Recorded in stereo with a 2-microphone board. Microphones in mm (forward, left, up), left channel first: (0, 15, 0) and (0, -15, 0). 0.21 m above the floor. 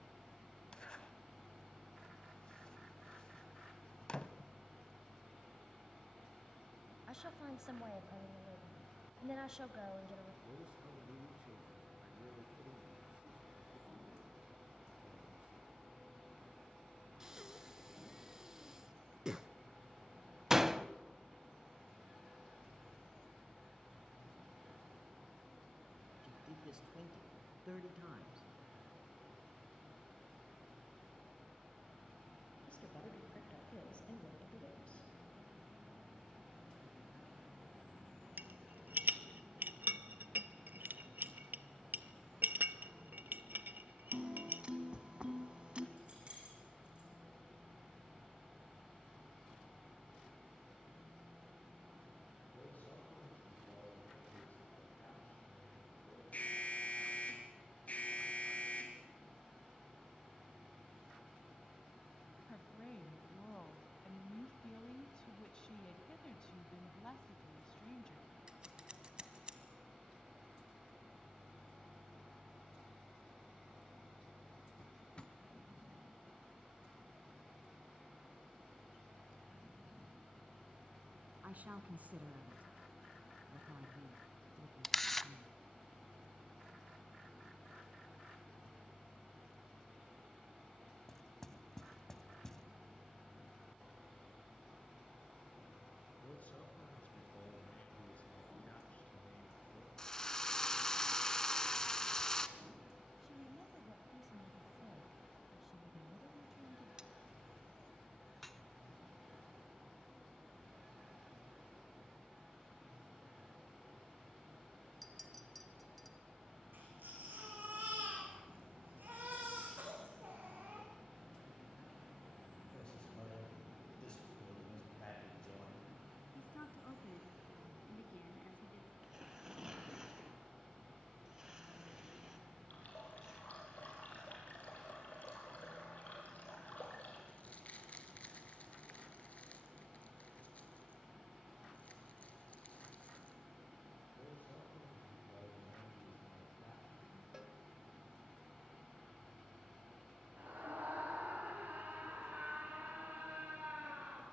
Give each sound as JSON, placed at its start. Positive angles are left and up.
{"t": 0.7, "sound": "a zipper", "side_deg": 30, "distance_m": 1.0}
{"t": 7.1, "sound": "a woman speaking", "side_deg": -20, "distance_m": 1.3}
{"t": 10.4, "sound": "a man speaking", "side_deg": -35, "distance_m": 2.5}
{"t": 17.2, "sound": "breathing", "side_deg": -15, "distance_m": 0.9}
{"t": 20.5, "sound": "a door slam", "side_deg": -15, "distance_m": 0.7}
{"t": 26.2, "sound": "a man speaking", "side_deg": -30, "distance_m": 2.5}
{"t": 32.7, "sound": "a woman speaking", "side_deg": 35, "distance_m": 4.5}
{"t": 38.4, "sound": "a rattle", "side_deg": -85, "distance_m": 0.9}
{"t": 44.1, "sound": "a piano", "side_deg": -35, "distance_m": 1.7}
{"t": 46.0, "sound": "keys jangling", "side_deg": -35, "distance_m": 7.0}
{"t": 52.5, "sound": "a man speaking", "side_deg": 65, "distance_m": 9.5}
{"t": 56.3, "sound": "an alarm", "side_deg": 45, "distance_m": 3.5}
{"t": 62.5, "sound": "a woman speaking", "side_deg": 25, "distance_m": 1.1}
{"t": 68.5, "sound": "scissors", "side_deg": -30, "distance_m": 1.8}
{"t": 74.8, "sound": "a drawer", "side_deg": 30, "distance_m": 1.1}
{"t": 81.4, "sound": "a woman speaking", "side_deg": -60, "distance_m": 1.8}
{"t": 84.8, "sound": "a camera shutter", "side_deg": 10, "distance_m": 0.7}
{"t": 91.1, "sound": "knocking", "side_deg": 10, "distance_m": 0.9}
{"t": 96.2, "sound": "a man speaking", "side_deg": 50, "distance_m": 3.5}
{"t": 100.0, "sound": "a drill", "side_deg": 15, "distance_m": 1.5}
{"t": 103.2, "sound": "a woman speaking", "side_deg": -10, "distance_m": 1.1}
{"t": 107.0, "sound": "cutlery clinking", "side_deg": -25, "distance_m": 1.4}
{"t": 108.3, "sound": "dripping", "side_deg": 0, "distance_m": 0.7}
{"t": 115.0, "sound": "a clink", "side_deg": 0, "distance_m": 1.8}
{"t": 116.7, "sound": "a baby crying", "side_deg": -75, "distance_m": 7.5}
{"t": 122.7, "sound": "a man speaking", "side_deg": 35, "distance_m": 9.5}
{"t": 126.3, "sound": "a woman speaking", "side_deg": 55, "distance_m": 1.6}
{"t": 129.0, "sound": "tearing paper", "side_deg": -20, "distance_m": 3.0}
{"t": 132.7, "sound": "a running tap", "side_deg": 55, "distance_m": 5.5}
{"t": 137.3, "sound": "crumpling", "side_deg": 45, "distance_m": 2.0}
{"t": 144.2, "sound": "a man speaking", "side_deg": 65, "distance_m": 5.5}
{"t": 147.3, "sound": "a cowbell", "side_deg": -20, "distance_m": 1.4}
{"t": 150.4, "sound": "a scream", "side_deg": -75, "distance_m": 4.0}